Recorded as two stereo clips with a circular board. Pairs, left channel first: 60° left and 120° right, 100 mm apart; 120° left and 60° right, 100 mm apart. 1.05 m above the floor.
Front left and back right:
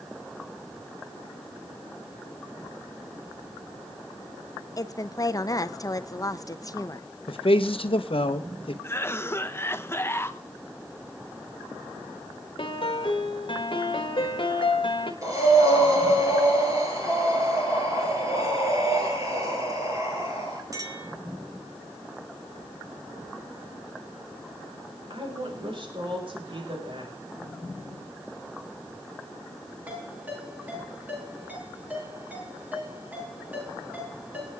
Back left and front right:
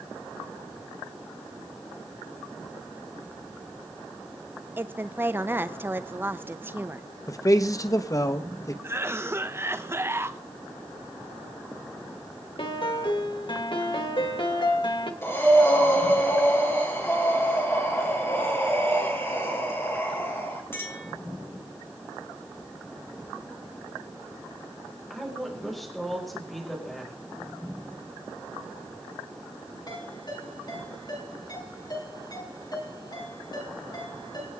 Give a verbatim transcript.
It's been played on us till it's lost its humor. With phrases to the foe, they... I want your soul to be the best.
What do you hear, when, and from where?
4.8 s a woman speaking: 10° left, 0.7 m
7.3 s a man speaking: 70° left, 1.1 m
8.8 s a cough: straight ahead, 1.0 m
12.6 s a piano: 90° left, 1.5 m
15.2 s breathing: 175° right, 6.5 m
20.7 s a clink: 175° right, 2.5 m
25.1 s a woman speaking: 150° right, 5.5 m
29.9 s a ringtone: 165° left, 9 m